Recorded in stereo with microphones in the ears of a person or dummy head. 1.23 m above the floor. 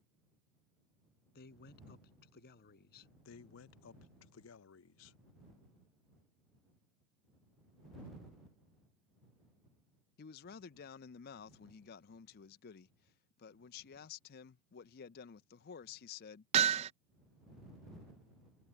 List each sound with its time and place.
1.4 s a man speaking: 60° left (ahead or behind)
3.2 s a man speaking: 75° left (ahead or behind)
10.2 s a man speaking: 60° left (ahead or behind)
16.5 s hammering: 35° right (ahead or behind)